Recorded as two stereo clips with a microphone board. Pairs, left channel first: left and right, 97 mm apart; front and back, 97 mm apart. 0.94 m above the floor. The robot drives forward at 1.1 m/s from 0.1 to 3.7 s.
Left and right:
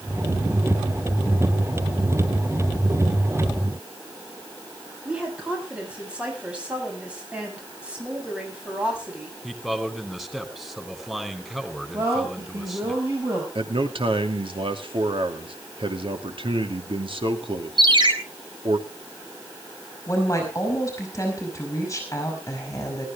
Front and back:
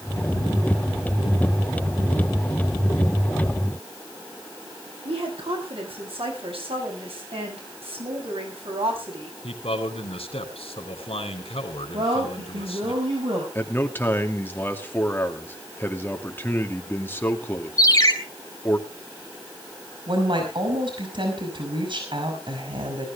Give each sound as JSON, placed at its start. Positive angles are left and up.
{"t": 5.0, "sound": "a woman speaking", "azimuth_deg": -170, "distance_m": 7.5}
{"t": 9.4, "sound": "a man speaking", "azimuth_deg": -5, "distance_m": 3.5}
{"t": 11.9, "sound": "a woman speaking", "azimuth_deg": -155, "distance_m": 5.5}
{"t": 13.6, "sound": "a man speaking", "azimuth_deg": -70, "distance_m": 2.5}
{"t": 17.8, "sound": "a ringtone", "azimuth_deg": -55, "distance_m": 3.0}
{"t": 20.1, "sound": "a woman speaking", "azimuth_deg": 150, "distance_m": 5.5}